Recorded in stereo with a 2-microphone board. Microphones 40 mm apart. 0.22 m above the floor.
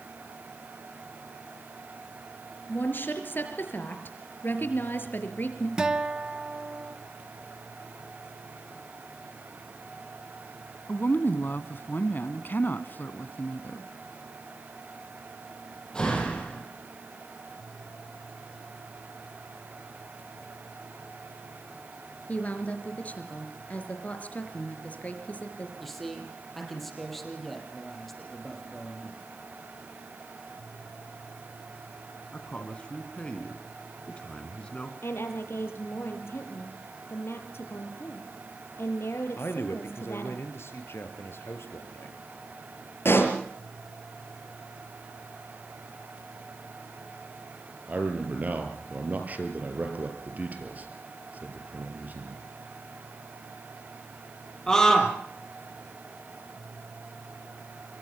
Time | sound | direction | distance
2.7 | a woman speaking | 55° left (ahead or behind) | 5 m
5.8 | a guitar | 20° right (ahead or behind) | 1.3 m
10.9 | a woman speaking | 50° left (ahead or behind) | 1.5 m
15.9 | a door slam | 20° left (ahead or behind) | 7 m
22.3 | a woman speaking | 35° left (ahead or behind) | 4 m
25.8 | a man speaking | 5° left (ahead or behind) | 5.5 m
32.3 | a man speaking | 25° left (ahead or behind) | 2.5 m
35.0 | a woman speaking | 80° left | 5 m
39.4 | a man speaking | 75° left (ahead or behind) | 4 m
43.0 | a pop | 65° left (ahead or behind) | 5.5 m
47.9 | a man speaking | 40° right (ahead or behind) | 5 m
54.7 | a scream | 15° left (ahead or behind) | 6.5 m